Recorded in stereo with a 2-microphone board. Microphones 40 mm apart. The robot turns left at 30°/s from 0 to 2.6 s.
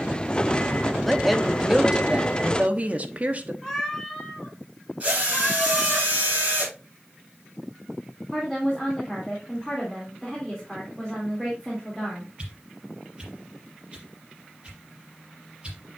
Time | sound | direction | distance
1.1 | a woman speaking | 10° left | 1.1 m
3.6 | a cat meowing | centre (ahead or behind) | 2 m
5.0 | a drill | 35° right (ahead or behind) | 4.5 m
8.3 | a woman speaking | 5° right (ahead or behind) | 3 m
12.4 | a whoosh | 25° right (ahead or behind) | 5 m